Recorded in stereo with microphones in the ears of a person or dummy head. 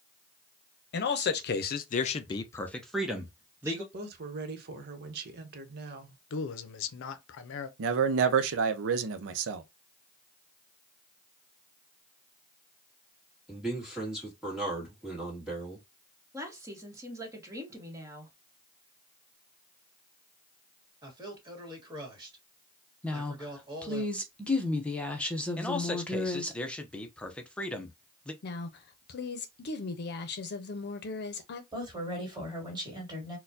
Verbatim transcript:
In all such cases, there should be perfect freedom. Legal. Both were ready for her when she entered now. Dualism is not primarily. Never, never should I have risen of myself. And being friends with Bernard, went on Beryl. Last season seems like a dream to me now. I felt utterly crushed. Now, please the... give me the ashes of In the mortar. In all such cases, there should be perfect freedom. Le now, please give me the ashes of the mortar as I... Both were ready for her when she entered now.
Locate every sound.
0.9 s a man speaking: 50° left (ahead or behind), 0.8 m; by 3.8 s 15° right (ahead or behind), 1.0 m
3.9 s a woman speaking: 55° right (ahead or behind), 0.9 m
6.3 s a man speaking: 65° left (ahead or behind), 0.6 m
7.8 s a man speaking: 70° right (ahead or behind), 0.6 m
13.5 s a man speaking: 5° right (ahead or behind), 1.5 m
16.3 s a woman speaking: 15° right (ahead or behind), 1.3 m
21.0 s a man speaking: 20° right (ahead or behind), 1.7 m
23.0 s a woman speaking: 10° left (ahead or behind), 0.8 m
25.6 s a man speaking: 10° left (ahead or behind), 0.6 m
28.4 s a woman speaking: 50° left (ahead or behind), 0.7 m
31.7 s a woman speaking: 25° right (ahead or behind), 2.0 m